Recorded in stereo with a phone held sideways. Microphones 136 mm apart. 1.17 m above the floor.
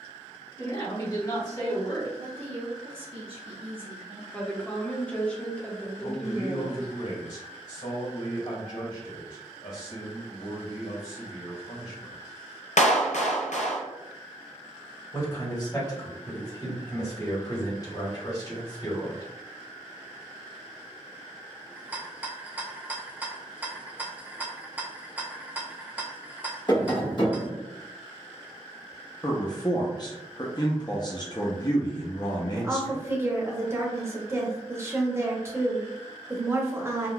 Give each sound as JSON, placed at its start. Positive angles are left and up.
{"t": 0.6, "sound": "a woman speaking", "side_deg": 30, "distance_m": 1.6}
{"t": 2.2, "sound": "a woman speaking", "side_deg": -50, "distance_m": 0.8}
{"t": 4.3, "sound": "a woman speaking", "side_deg": 10, "distance_m": 0.9}
{"t": 6.0, "sound": "a man speaking", "side_deg": 65, "distance_m": 2.0}
{"t": 12.8, "sound": "a clap", "side_deg": 70, "distance_m": 0.6}
{"t": 15.1, "sound": "a man speaking", "side_deg": 30, "distance_m": 1.5}
{"t": 21.8, "sound": "a rattle", "side_deg": -15, "distance_m": 0.5}
{"t": 26.7, "sound": "tapping", "side_deg": 35, "distance_m": 0.8}
{"t": 29.2, "sound": "a man speaking", "side_deg": 35, "distance_m": 0.5}
{"t": 32.5, "sound": "a woman speaking", "side_deg": -20, "distance_m": 0.8}